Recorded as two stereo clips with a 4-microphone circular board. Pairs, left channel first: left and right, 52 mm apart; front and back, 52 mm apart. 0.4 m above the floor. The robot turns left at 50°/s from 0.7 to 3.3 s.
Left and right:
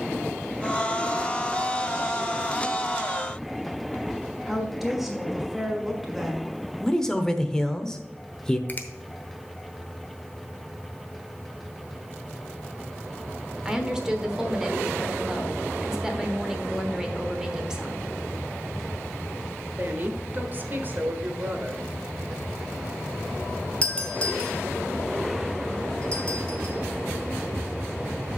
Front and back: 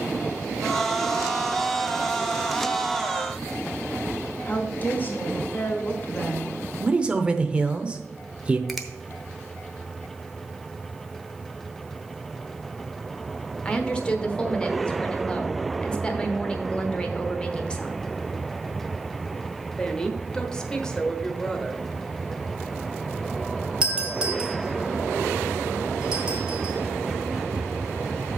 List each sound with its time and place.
4.5 s a woman speaking: 5° right, 1.5 m
6.8 s a man speaking: 150° left, 0.8 m
8.7 s a finger snap: 95° left, 0.9 m
13.7 s a woman speaking: 30° right, 1.1 m
19.8 s a woman speaking: 70° right, 1.0 m
23.8 s a doorbell: 130° left, 1.5 m